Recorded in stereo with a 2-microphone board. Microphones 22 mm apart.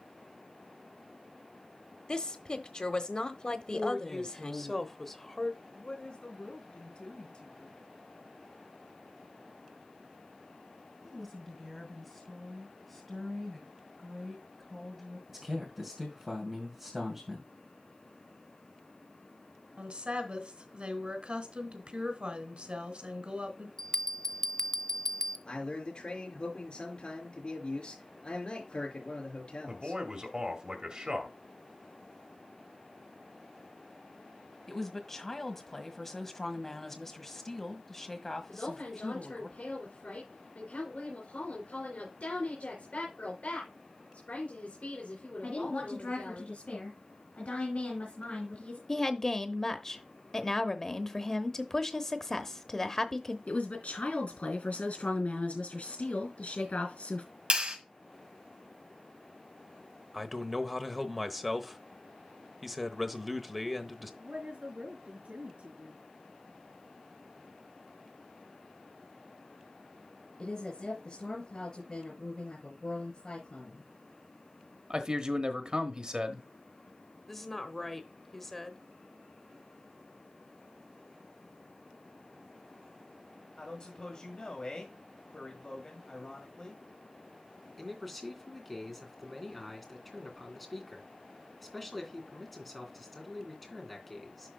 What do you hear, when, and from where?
2.1 s a woman speaking: 40° left (ahead or behind), 1.1 m
3.7 s a woman speaking: 15° left (ahead or behind), 0.9 m
5.7 s a woman speaking: 40° left (ahead or behind), 3.5 m
11.0 s a woman speaking: centre (ahead or behind), 3 m
15.3 s a man speaking: 15° right (ahead or behind), 2 m
19.8 s a woman speaking: 55° right (ahead or behind), 2 m
23.8 s a bell: 25° left (ahead or behind), 0.9 m
25.5 s a man speaking: 40° left (ahead or behind), 4 m
29.7 s a man speaking: 40° right (ahead or behind), 1.8 m
34.7 s a woman speaking: 10° left (ahead or behind), 1.5 m
38.5 s a woman speaking: 65° left (ahead or behind), 3.5 m
45.4 s a woman speaking: 70° left (ahead or behind), 2.5 m
48.9 s a woman speaking: 20° left (ahead or behind), 0.9 m
53.5 s a woman speaking: 70° left (ahead or behind), 3.5 m
57.5 s a clap: 50° right (ahead or behind), 1.6 m
60.1 s a man speaking: 5° right (ahead or behind), 0.9 m
64.2 s a woman speaking: 65° right (ahead or behind), 4.5 m
70.4 s a woman speaking: 35° left (ahead or behind), 4 m
74.9 s a man speaking: 35° right (ahead or behind), 1.0 m
77.3 s a woman speaking: 10° left (ahead or behind), 1.0 m
83.6 s a man speaking: 40° left (ahead or behind), 1.7 m
87.8 s a man speaking: centre (ahead or behind), 2.5 m